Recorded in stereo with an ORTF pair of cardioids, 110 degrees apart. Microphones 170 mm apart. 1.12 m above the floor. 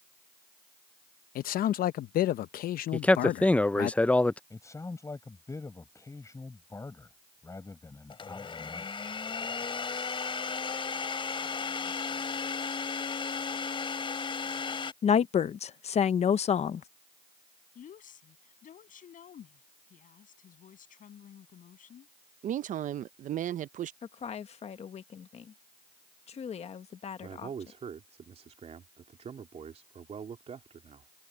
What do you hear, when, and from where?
1.4 s a man speaking: 60° left
2.9 s a man speaking: 10° left
4.5 s a man speaking: 20° left
8.1 s a blender: 30° left
15.0 s a woman speaking: 40° left
17.8 s a woman speaking: 50° left
22.4 s a woman speaking: 50° right
24.0 s a woman speaking: 40° left
27.2 s a man speaking: 40° right